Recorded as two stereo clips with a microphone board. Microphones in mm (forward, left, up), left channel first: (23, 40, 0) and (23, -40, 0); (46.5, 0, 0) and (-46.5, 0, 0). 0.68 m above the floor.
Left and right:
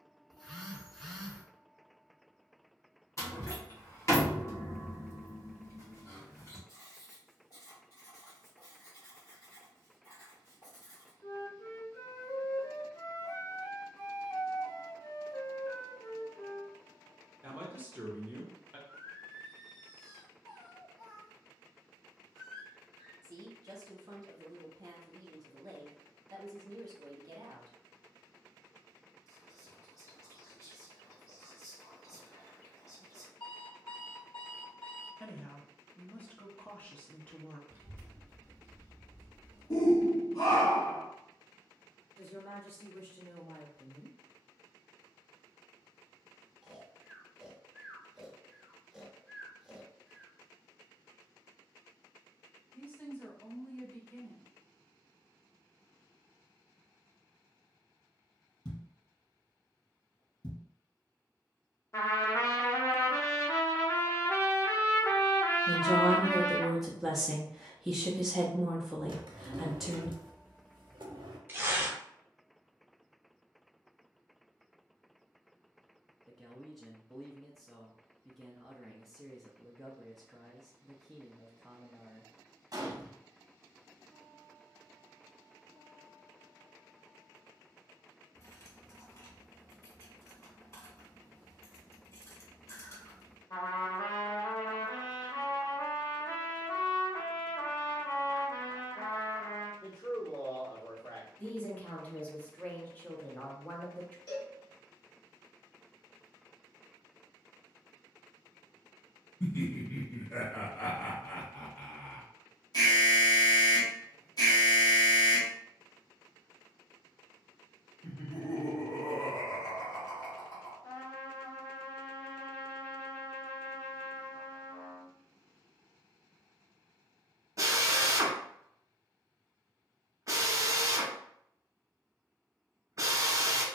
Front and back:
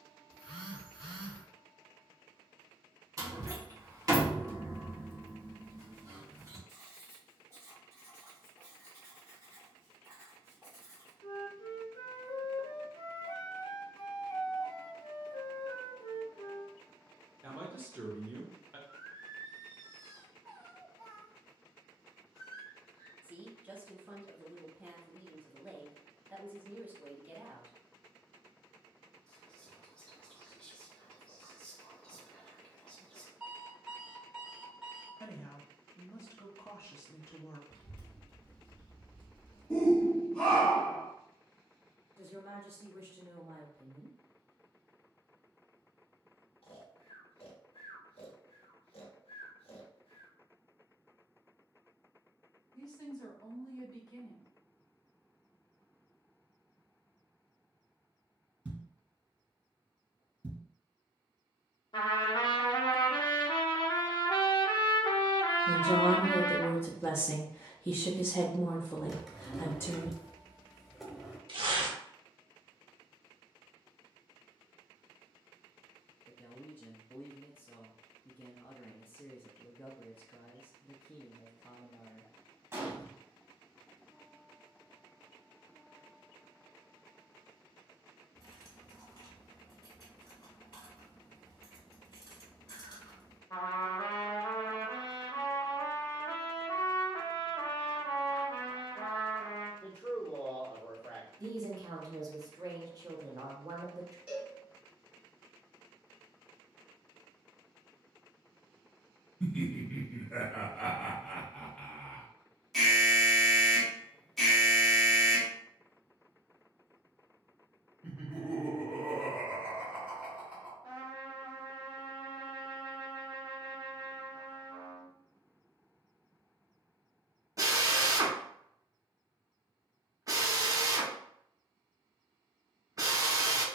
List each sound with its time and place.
0.3 s a phone buzzing: 10° left, 0.9 m
3.2 s a door slam: 135° left, 1.0 m
6.7 s writing: 120° left, 1.6 m
11.2 s a flute: 40° left, 0.5 m
17.4 s a man speaking: 135° right, 0.9 m
18.9 s singing: 175° left, 1.3 m
23.2 s a woman speaking: 110° right, 0.8 m
29.3 s whispering: 75° left, 1.1 m
33.4 s an alarm clock: 100° left, 0.9 m
35.2 s a woman speaking: 35° left, 0.7 m
37.7 s a child speaking: 35° right, 0.9 m
39.7 s a shout: 80° left, 0.7 m
42.2 s a woman speaking: 135° left, 1.5 m
46.6 s snoring: 10° right, 0.7 m
52.7 s a woman speaking: 30° left, 1.1 m
58.6 s a thud: 110° left, 1.1 m
61.9 s a trumpet: 35° left, 0.6 m
65.7 s a woman speaking: straight ahead, 0.7 m
69.1 s a drawer: 90° right, 0.7 m
71.5 s tearing paper: 155° right, 0.7 m
76.3 s a man speaking: 10° left, 0.5 m
82.7 s a gunshot: 120° right, 0.8 m
88.3 s cutlery clinking: 40° left, 1.5 m
93.5 s a trumpet: 55° left, 0.9 m
99.8 s a man speaking: 65° left, 1.3 m
101.4 s a woman speaking: 150° left, 0.9 m
104.3 s a cowbell: 105° left, 1.7 m
109.4 s laughter: 75° left, 0.6 m
112.7 s an alarm: 90° left, 1.1 m
118.0 s laughter: 110° left, 1.3 m
120.8 s a trumpet: 115° left, 1.6 m
127.6 s a drill: 130° right, 0.6 m